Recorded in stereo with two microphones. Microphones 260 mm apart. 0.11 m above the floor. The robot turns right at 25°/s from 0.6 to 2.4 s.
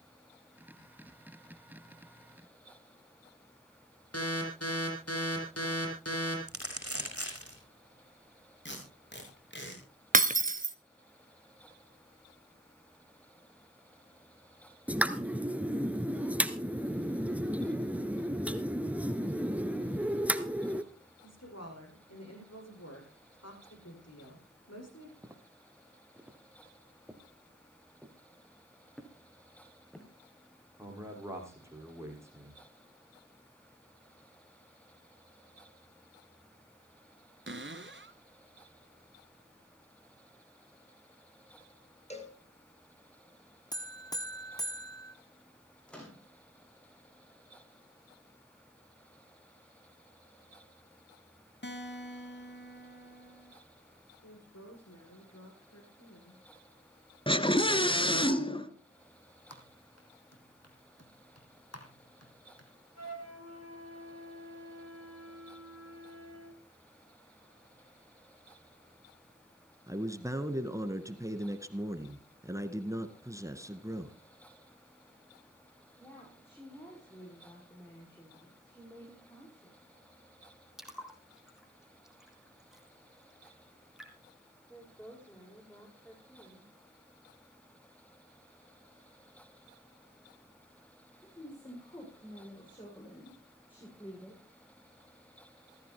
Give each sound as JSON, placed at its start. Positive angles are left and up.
{"t": 4.1, "sound": "an alarm", "side_deg": 65, "distance_m": 6.5}
{"t": 6.5, "sound": "crumpling", "side_deg": -60, "distance_m": 6.0}
{"t": 8.7, "sound": "tape being pulled", "side_deg": 45, "distance_m": 5.5}
{"t": 10.1, "sound": "breaking glass", "side_deg": -30, "distance_m": 1.1}
{"t": 14.9, "sound": "a pop", "side_deg": -5, "distance_m": 1.1}
{"t": 21.2, "sound": "a woman speaking", "side_deg": 75, "distance_m": 6.5}
{"t": 25.2, "sound": "footsteps", "side_deg": -10, "distance_m": 2.0}
{"t": 30.8, "sound": "a man speaking", "side_deg": -10, "distance_m": 7.0}
{"t": 37.5, "sound": "a cupboard door", "side_deg": -45, "distance_m": 1.0}
{"t": 42.1, "sound": "a cowbell", "side_deg": 25, "distance_m": 2.0}
{"t": 43.7, "sound": "a buzzer", "side_deg": 15, "distance_m": 1.3}
{"t": 45.9, "sound": "a microwave", "side_deg": 5, "distance_m": 6.5}
{"t": 51.6, "sound": "a guitar", "side_deg": 45, "distance_m": 1.6}
{"t": 54.2, "sound": "a woman speaking", "side_deg": 85, "distance_m": 8.5}
{"t": 57.3, "sound": "a scream", "side_deg": 20, "distance_m": 1.4}
{"t": 59.5, "sound": "typing on a keyboard", "side_deg": 70, "distance_m": 2.5}
{"t": 63.0, "sound": "a flute", "side_deg": 75, "distance_m": 8.0}
{"t": 69.9, "sound": "a man speaking", "side_deg": -10, "distance_m": 1.6}
{"t": 76.0, "sound": "a woman speaking", "side_deg": 10, "distance_m": 7.5}
{"t": 80.8, "sound": "a splash", "side_deg": 0, "distance_m": 3.0}
{"t": 84.7, "sound": "a woman speaking", "side_deg": 10, "distance_m": 7.5}
{"t": 91.2, "sound": "a woman speaking", "side_deg": 20, "distance_m": 8.0}